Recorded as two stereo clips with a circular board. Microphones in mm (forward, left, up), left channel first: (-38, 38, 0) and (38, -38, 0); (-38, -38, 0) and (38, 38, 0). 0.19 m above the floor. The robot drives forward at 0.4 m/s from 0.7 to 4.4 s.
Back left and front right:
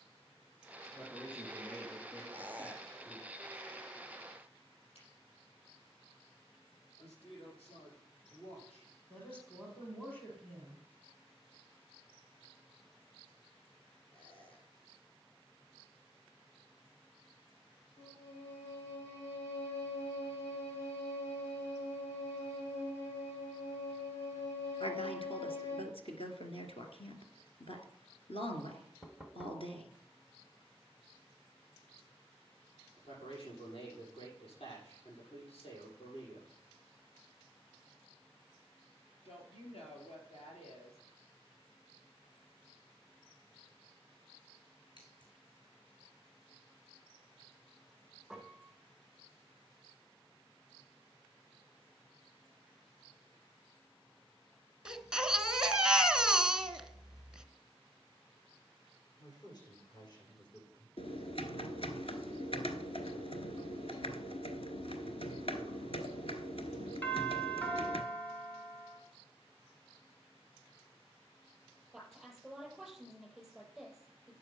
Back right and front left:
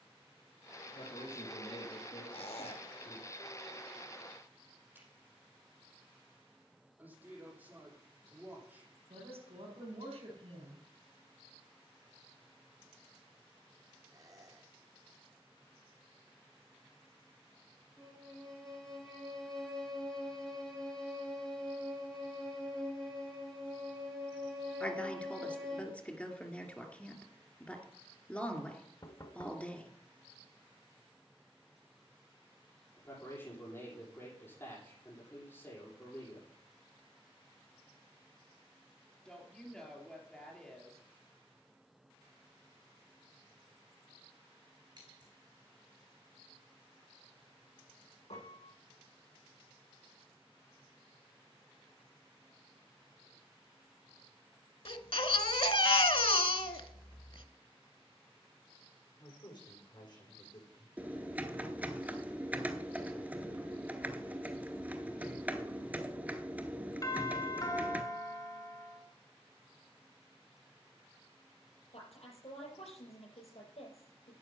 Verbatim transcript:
Let us go up and worship him. Our guide told us that boats could go from there to our camp, but long way, all day. Preparations were made with great dispatch, and the fleet sailed for Riga. Don't you know what that is? My first impression was that got to ask a lot of questions in a place like this.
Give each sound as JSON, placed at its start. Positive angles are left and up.
{"t": 0.8, "sound": "a man speaking", "azimuth_deg": -150, "distance_m": 3.0}
{"t": 2.3, "sound": "a squeak", "azimuth_deg": -115, "distance_m": 1.5}
{"t": 5.0, "sound": "a finger snap", "azimuth_deg": 115, "distance_m": 6.5}
{"t": 7.0, "sound": "a man speaking", "azimuth_deg": 115, "distance_m": 6.5}
{"t": 9.1, "sound": "a woman speaking", "azimuth_deg": 60, "distance_m": 5.0}
{"t": 14.1, "sound": "a squeak", "azimuth_deg": 100, "distance_m": 4.0}
{"t": 18.0, "sound": "a violin", "azimuth_deg": 140, "distance_m": 6.0}
{"t": 24.8, "sound": "a woman speaking", "azimuth_deg": 150, "distance_m": 2.5}
{"t": 29.0, "sound": "knocking", "azimuth_deg": -140, "distance_m": 0.9}
{"t": 33.0, "sound": "a man speaking", "azimuth_deg": 160, "distance_m": 8.0}
{"t": 39.2, "sound": "a woman speaking", "azimuth_deg": 140, "distance_m": 4.5}
{"t": 45.0, "sound": "scissors", "azimuth_deg": 90, "distance_m": 3.0}
{"t": 48.3, "sound": "a piano", "azimuth_deg": -135, "distance_m": 5.5}
{"t": 54.9, "sound": "a baby crying", "azimuth_deg": -130, "distance_m": 0.9}
{"t": 59.2, "sound": "a woman speaking", "azimuth_deg": 180, "distance_m": 9.0}
{"t": 61.0, "sound": "typing on a keyboard", "azimuth_deg": 120, "distance_m": 1.1}
{"t": 67.0, "sound": "a doorbell", "azimuth_deg": -160, "distance_m": 2.0}
{"t": 71.9, "sound": "a woman speaking", "azimuth_deg": -135, "distance_m": 7.0}